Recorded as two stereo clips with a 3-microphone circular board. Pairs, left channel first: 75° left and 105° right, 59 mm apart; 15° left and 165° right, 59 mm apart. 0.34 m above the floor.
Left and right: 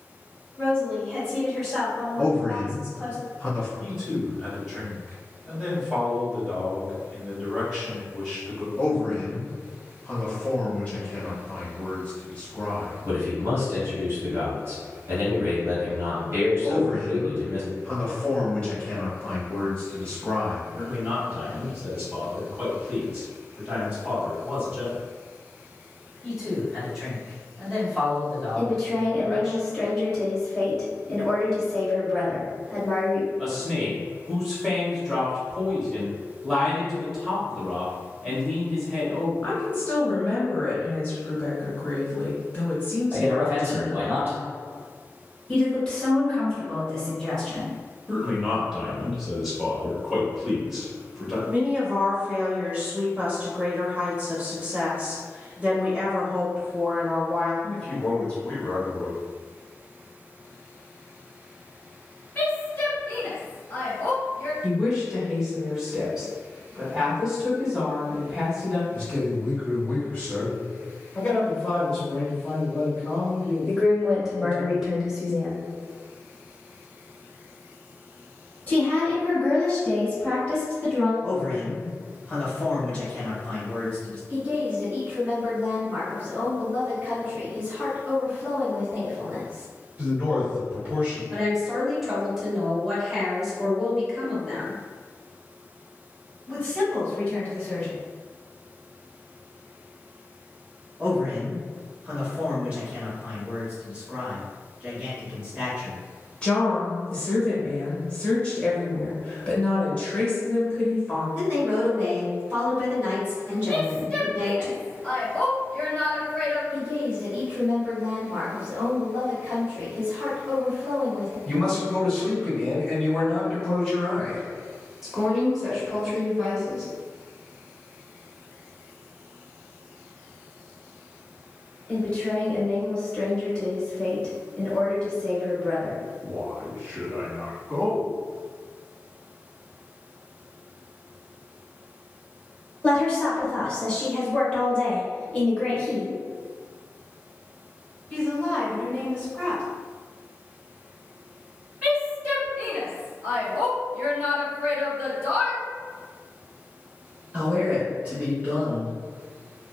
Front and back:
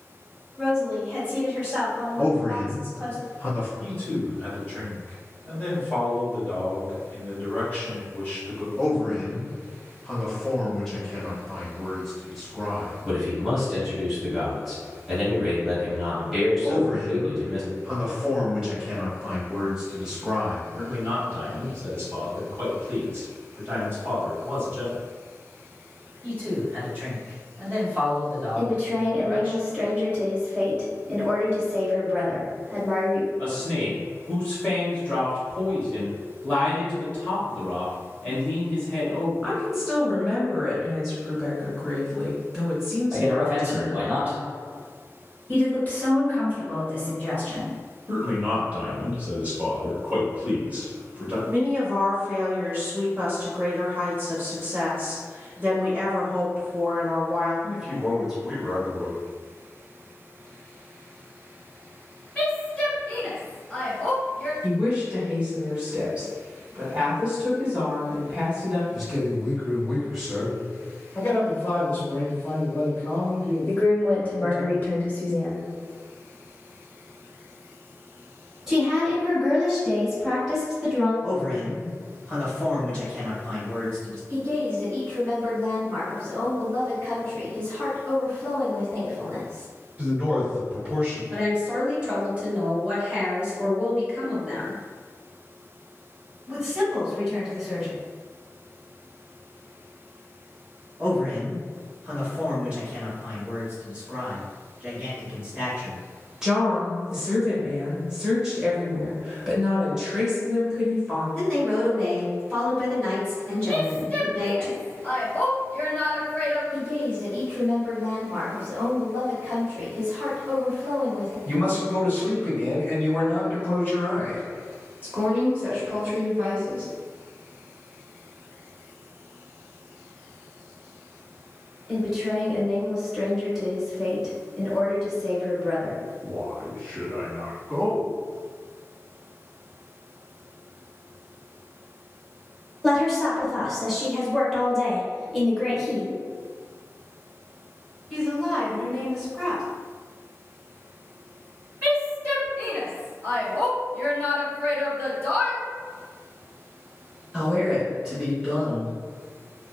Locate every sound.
0.6 s a woman speaking: 120° left, 1.6 m; by 3.2 s 150° right, 1.7 m
2.2 s a man speaking: 10° left, 1.3 m
3.8 s a man speaking: 20° right, 1.4 m
8.8 s a man speaking: 95° left, 1.0 m
13.1 s a man speaking: 80° right, 1.4 m
16.6 s a man speaking: 125° left, 1.0 m
20.7 s a man speaking: 150° right, 1.7 m
26.2 s a man speaking: 175° right, 1.6 m
28.6 s a woman speaking: 150° left, 1.4 m
33.4 s a man speaking: 20° right, 1.3 m
39.4 s a woman speaking: 125° left, 1.8 m
43.1 s a man speaking: 120° right, 1.0 m
45.5 s a woman speaking: straight ahead, 1.6 m
48.1 s a man speaking: 175° left, 0.9 m
51.5 s a woman speaking: 145° right, 1.0 m
57.6 s a man speaking: 115° left, 0.9 m
62.4 s a woman speaking: 90° left, 1.0 m
64.6 s a woman speaking: 165° right, 1.1 m
68.9 s a man speaking: 110° left, 1.5 m
71.2 s a man speaking: 25° left, 0.9 m
73.7 s a woman speaking: 25° right, 1.1 m
78.7 s a woman speaking: 120° left, 1.8 m
81.2 s a man speaking: 45° left, 1.0 m
84.3 s a woman speaking: 165° right, 1.9 m
90.0 s a man speaking: 135° right, 1.6 m
91.3 s a woman speaking: 175° left, 0.9 m
96.5 s a woman speaking: 125° left, 1.7 m
101.0 s a man speaking: 130° right, 1.1 m
106.4 s a woman speaking: 125° left, 1.0 m
111.3 s a woman speaking: 60° right, 1.2 m
113.7 s a woman speaking: 10° left, 1.2 m
116.7 s a woman speaking: 150° right, 1.3 m
121.5 s a man speaking: 5° right, 1.6 m
125.0 s a woman speaking: 175° left, 0.9 m
131.9 s a woman speaking: 115° left, 0.9 m
136.2 s a man speaking: 125° right, 1.4 m
142.8 s a woman speaking: 105° left, 0.8 m
148.1 s a woman speaking: 105° left, 1.2 m
151.8 s a woman speaking: 160° right, 1.5 m
157.3 s a man speaking: 90° right, 0.9 m